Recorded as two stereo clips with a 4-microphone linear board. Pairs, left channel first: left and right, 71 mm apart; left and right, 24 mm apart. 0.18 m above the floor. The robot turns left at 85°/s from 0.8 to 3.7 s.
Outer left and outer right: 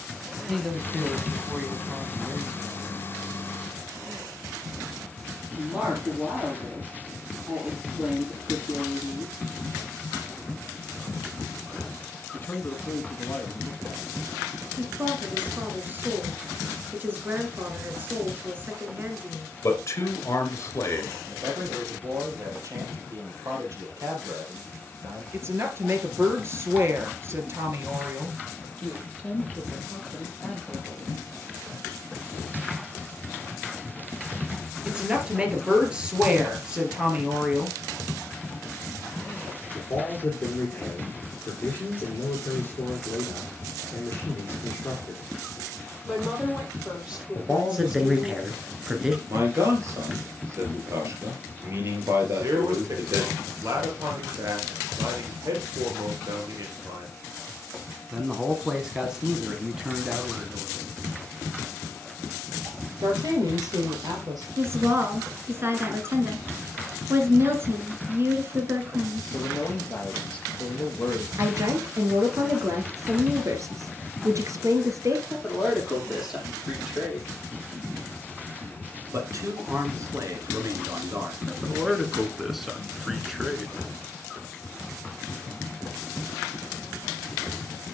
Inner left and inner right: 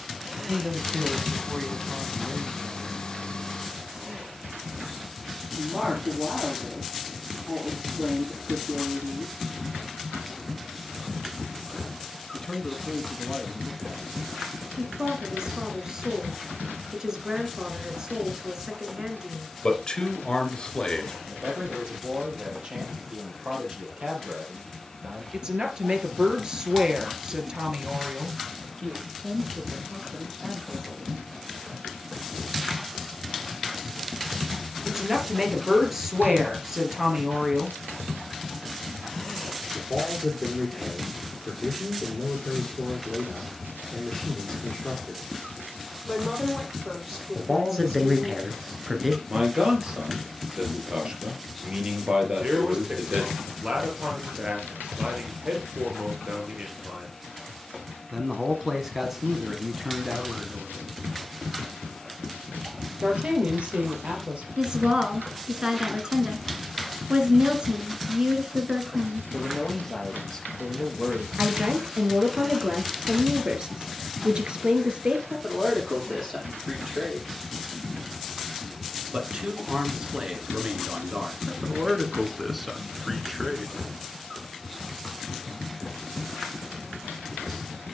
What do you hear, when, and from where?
0.5 s a man speaking: 5° left (ahead or behind), 1.4 m; by 3.0 s centre (ahead or behind), 1.4 m
5.6 s a woman speaking: 15° right (ahead or behind), 6.5 m
12.3 s a man speaking: 30° left (ahead or behind), 1.2 m
14.8 s a woman speaking: 30° right (ahead or behind), 2.5 m
19.6 s a man speaking: 45° left (ahead or behind), 2.5 m
21.3 s a man speaking: 50° right (ahead or behind), 4 m
25.3 s a woman speaking: 40° right (ahead or behind), 2.5 m
28.8 s a woman speaking: 15° left (ahead or behind), 4.5 m
34.9 s a woman speaking: 15° right (ahead or behind), 3.5 m
39.8 s a man speaking: 30° left (ahead or behind), 4 m
46.0 s a woman speaking: 15° right (ahead or behind), 6.5 m
47.4 s a man speaking: 5° right (ahead or behind), 2 m
49.3 s a man speaking: 45° right (ahead or behind), 4 m
52.4 s a man speaking: 55° right (ahead or behind), 3.5 m
58.1 s a man speaking: 10° right (ahead or behind), 1.2 m
63.0 s a woman speaking: 70° right (ahead or behind), 3.5 m
64.6 s a woman speaking: 40° right (ahead or behind), 2 m
69.3 s a man speaking: 20° left (ahead or behind), 3 m
71.4 s a woman speaking: 50° right (ahead or behind), 2.5 m
75.3 s a man speaking: 10° right (ahead or behind), 6.5 m
79.1 s a man speaking: 50° right (ahead or behind), 2.5 m
81.5 s a man speaking: centre (ahead or behind), 1.8 m